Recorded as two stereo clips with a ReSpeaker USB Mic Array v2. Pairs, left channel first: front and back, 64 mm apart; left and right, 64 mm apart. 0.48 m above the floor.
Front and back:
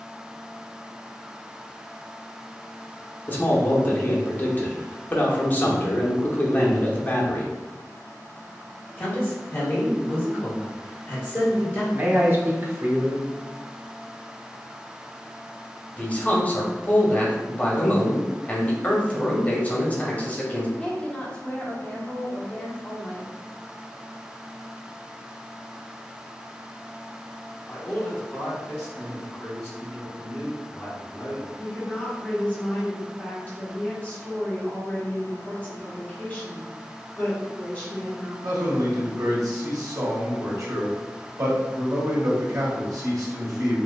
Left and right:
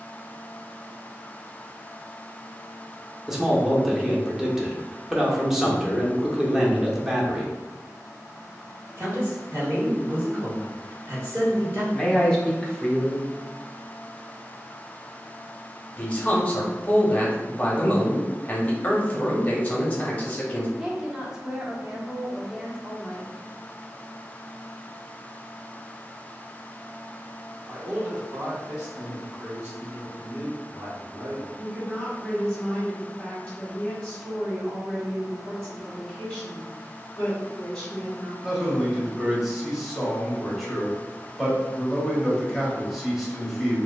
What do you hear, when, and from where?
3.3 s a man speaking: 15° right, 0.8 m
9.0 s a man speaking: 50° right, 2.0 m
11.9 s a man speaking: 165° left, 0.9 m
16.0 s a man speaking: 45° left, 0.8 m
20.8 s a woman speaking: 40° right, 0.8 m
27.7 s a man speaking: 45° right, 1.6 m
31.6 s a woman speaking: 20° left, 1.4 m
38.4 s a man speaking: 175° right, 1.8 m